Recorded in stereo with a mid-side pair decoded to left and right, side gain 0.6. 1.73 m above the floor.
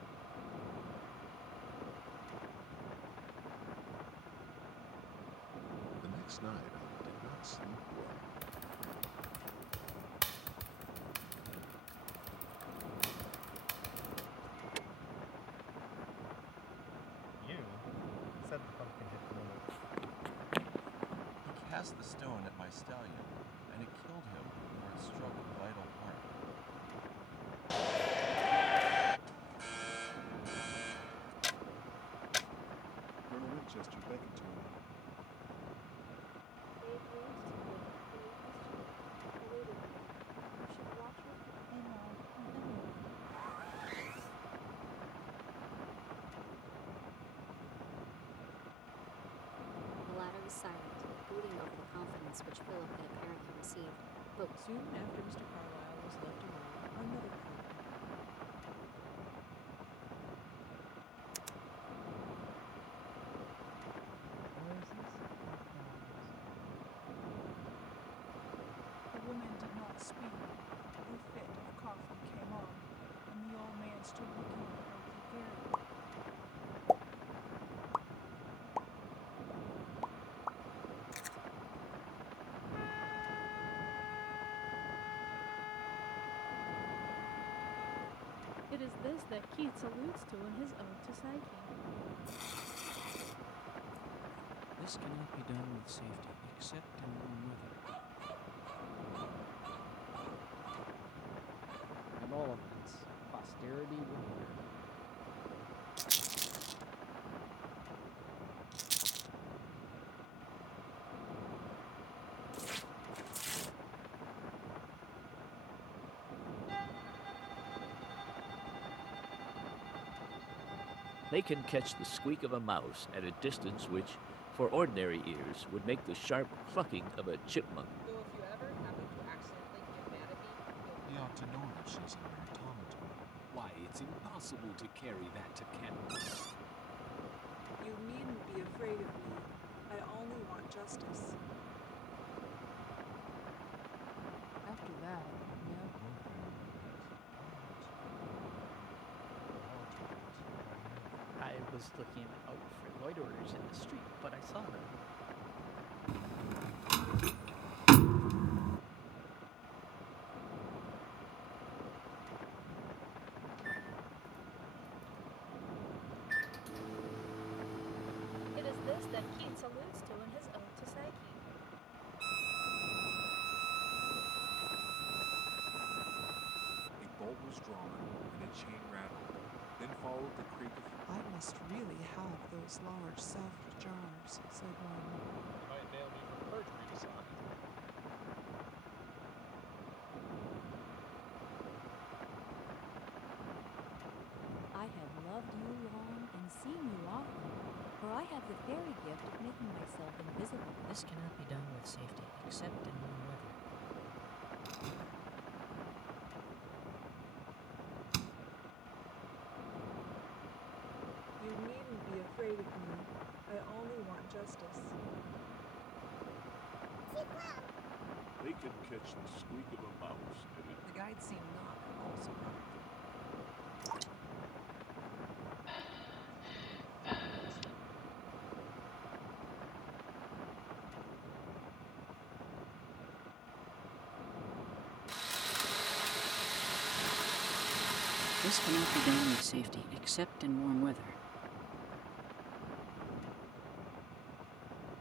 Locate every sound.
6.0 s a man speaking: 65° right
8.4 s typing on a keyboard: 20° right
14.4 s an alarm: 65° right
17.4 s a man speaking: 55° left
19.7 s running footsteps: 5° left
21.4 s a man speaking: 55° right
27.7 s a shout: 25° left
29.3 s an alarm: 15° right
31.4 s ticking: 30° left
33.3 s a man speaking: 55° right
36.7 s a woman speaking: 60° right
41.6 s a woman speaking: 65° right
43.2 s a zipper: 45° right
50.1 s a woman speaking: 60° right
54.6 s a woman speaking: 65° left
61.3 s a finger snap: 25° right
64.5 s a woman speaking: 60° right
69.1 s a woman speaking: 15° left
75.7 s a pop: 15° left
81.1 s chewing: 45° left
82.7 s a flute: 70° left
88.7 s a woman speaking: 60° right
92.2 s tearing paper: 40° left
94.8 s a man speaking: 70° left
97.8 s a dog barking: 50° right
102.2 s a man speaking: 55° left
106.0 s a rattle: 25° right
112.5 s tearing paper: straight ahead
116.7 s a violin: 20° right
121.3 s a man speaking: 25° right
128.1 s a woman speaking: 65° right
131.1 s a man speaking: 55° right
133.5 s a man speaking: 10° right
136.1 s a cupboard door: 40° right
137.8 s a woman speaking: 45° left
144.7 s a woman speaking: 35° left
146.0 s a man speaking: 65° left
151.4 s a man speaking: 25° right
156.1 s a door slam: 65° right
163.6 s a microwave: 5° right
168.6 s a woman speaking: 70° right
172.2 s a violin: 60° right
177.0 s a man speaking: 20° right
181.1 s a woman speaking: 45° right
185.6 s a man speaking: 65° right
194.7 s a woman speaking: 60° left
200.9 s a man speaking: 25° right
204.7 s a door slam: 60° right
211.4 s a woman speaking: 45° right
217.1 s a child speaking: 5° right
218.4 s a man speaking: 10° left
220.8 s a woman speaking: 60° right
223.8 s dripping: 45° right
225.7 s breathing: 40° left
235.1 s sawing: 5° right
238.4 s a man speaking: 45° right